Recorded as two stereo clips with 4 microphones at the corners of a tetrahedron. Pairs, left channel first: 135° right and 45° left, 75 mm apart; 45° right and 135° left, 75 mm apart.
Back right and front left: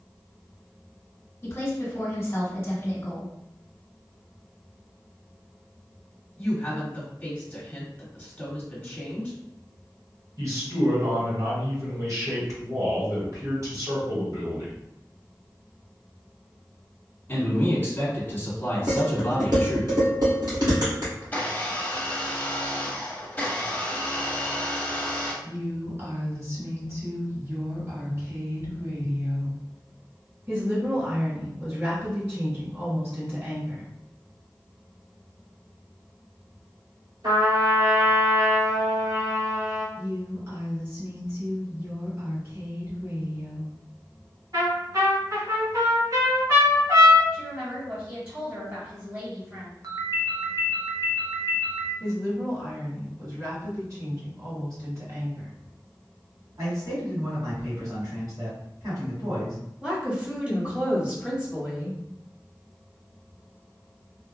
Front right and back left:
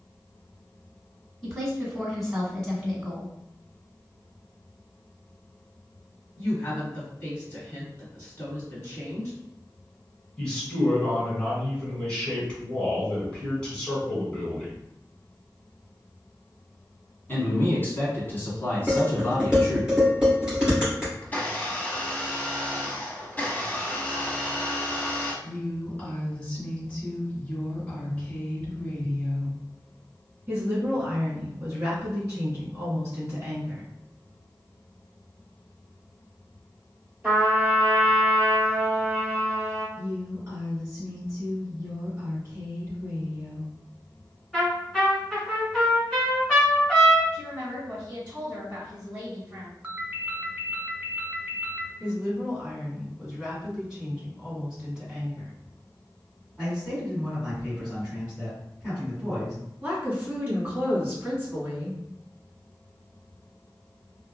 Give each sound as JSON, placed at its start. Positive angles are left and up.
{"t": 1.4, "sound": "a woman speaking", "azimuth_deg": -140, "distance_m": 1.5}
{"t": 6.4, "sound": "a woman speaking", "azimuth_deg": -85, "distance_m": 1.3}
{"t": 10.4, "sound": "a man speaking", "azimuth_deg": 30, "distance_m": 1.5}
{"t": 17.3, "sound": "a man speaking", "azimuth_deg": -85, "distance_m": 1.4}
{"t": 18.9, "sound": "dishes clattering", "azimuth_deg": 60, "distance_m": 1.9}
{"t": 21.2, "sound": "a blender", "azimuth_deg": -85, "distance_m": 0.7}
{"t": 25.4, "sound": "a woman speaking", "azimuth_deg": 25, "distance_m": 1.9}
{"t": 30.5, "sound": "a woman speaking", "azimuth_deg": 80, "distance_m": 2.0}
{"t": 37.2, "sound": "a trumpet", "azimuth_deg": 60, "distance_m": 1.8}
{"t": 40.0, "sound": "a woman speaking", "azimuth_deg": 75, "distance_m": 1.8}
{"t": 44.5, "sound": "a trumpet", "azimuth_deg": 45, "distance_m": 2.0}
{"t": 47.3, "sound": "a woman speaking", "azimuth_deg": 80, "distance_m": 1.7}
{"t": 49.8, "sound": "a ringtone", "azimuth_deg": 70, "distance_m": 0.7}
{"t": 52.0, "sound": "a woman speaking", "azimuth_deg": 60, "distance_m": 1.4}
{"t": 56.6, "sound": "a man speaking", "azimuth_deg": 50, "distance_m": 1.9}
{"t": 59.8, "sound": "a woman speaking", "azimuth_deg": 100, "distance_m": 1.4}